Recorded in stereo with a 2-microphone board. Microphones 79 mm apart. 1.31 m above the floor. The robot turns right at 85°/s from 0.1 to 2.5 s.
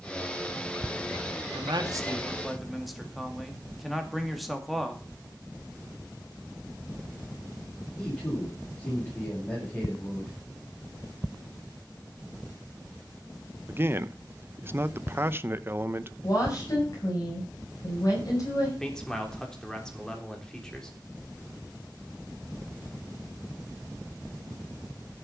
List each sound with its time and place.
1.5 s a man speaking: 85° right, 2.5 m; by 5.0 s straight ahead, 2.5 m
8.0 s a man speaking: 20° left (ahead or behind), 8 m
13.7 s a man speaking: 30° right (ahead or behind), 0.9 m
16.2 s a woman speaking: 45° left (ahead or behind), 7.5 m
18.8 s a man speaking: 10° left (ahead or behind), 3 m